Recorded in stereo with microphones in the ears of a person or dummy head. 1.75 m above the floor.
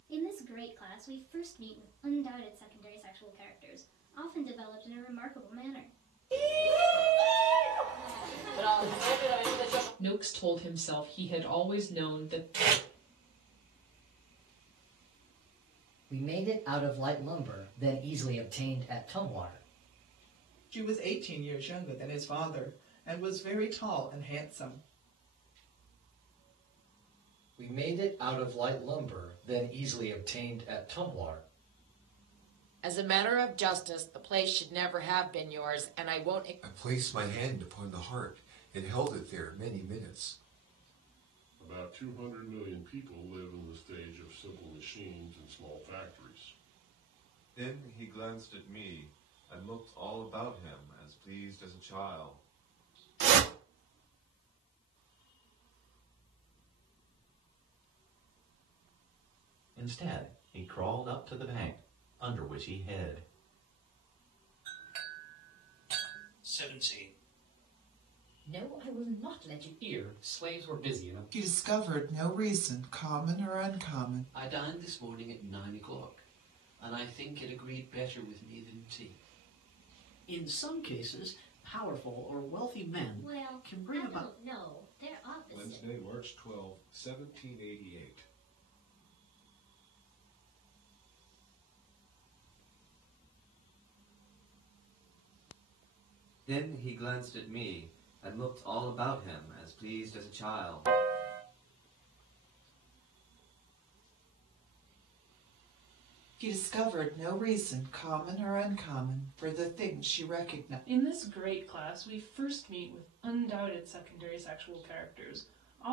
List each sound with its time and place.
0.1 s a woman speaking: 15° left (ahead or behind), 0.9 m
6.3 s a shout: centre (ahead or behind), 0.7 m
10.0 s a woman speaking: 30° left (ahead or behind), 0.8 m
12.5 s tape being pulled: 15° right (ahead or behind), 1.2 m
16.1 s a man speaking: 5° left (ahead or behind), 0.8 m
20.7 s a woman speaking: 35° left (ahead or behind), 0.8 m
27.6 s a man speaking: 25° right (ahead or behind), 1.2 m
32.8 s a woman speaking: 65° right (ahead or behind), 0.5 m
36.6 s a man speaking: 70° right (ahead or behind), 1.1 m
41.6 s a man speaking: 20° right (ahead or behind), 1.1 m
47.6 s a man speaking: 15° left (ahead or behind), 1.0 m
53.2 s a whoosh: 55° right (ahead or behind), 0.7 m
59.8 s a man speaking: 10° right (ahead or behind), 1.3 m
64.7 s a clink: 15° right (ahead or behind), 0.6 m
66.5 s a man speaking: 45° left (ahead or behind), 0.9 m
68.5 s a woman speaking: 5° right (ahead or behind), 1.1 m
69.8 s a man speaking: 30° right (ahead or behind), 1.3 m
71.3 s a woman speaking: 80° right, 1.1 m
74.3 s a man speaking: 20° right (ahead or behind), 1.6 m
80.3 s a man speaking: 65° left (ahead or behind), 0.7 m
83.2 s a woman speaking: 70° left (ahead or behind), 1.2 m
85.5 s a man speaking: 25° left (ahead or behind), 0.7 m
96.5 s a man speaking: 10° left (ahead or behind), 0.8 m
100.8 s a piano: 10° right (ahead or behind), 1.0 m
106.4 s a woman speaking: 15° right (ahead or behind), 1.1 m
110.9 s a woman speaking: 15° right (ahead or behind), 1.1 m